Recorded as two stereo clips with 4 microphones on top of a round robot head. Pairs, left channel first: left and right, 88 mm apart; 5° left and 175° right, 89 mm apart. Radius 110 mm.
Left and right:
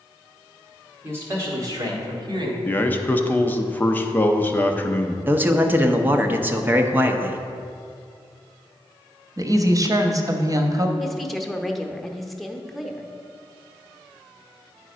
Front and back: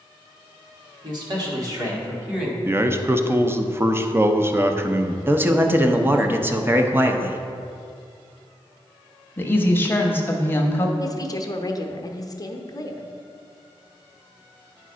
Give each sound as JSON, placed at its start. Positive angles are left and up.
{"t": 1.0, "sound": "a man speaking", "azimuth_deg": -155, "distance_m": 2.0}
{"t": 2.6, "sound": "a man speaking", "azimuth_deg": 140, "distance_m": 0.7}
{"t": 5.3, "sound": "a man speaking", "azimuth_deg": -135, "distance_m": 0.7}
{"t": 9.4, "sound": "a woman speaking", "azimuth_deg": -55, "distance_m": 0.9}
{"t": 11.0, "sound": "a woman speaking", "azimuth_deg": 0, "distance_m": 0.9}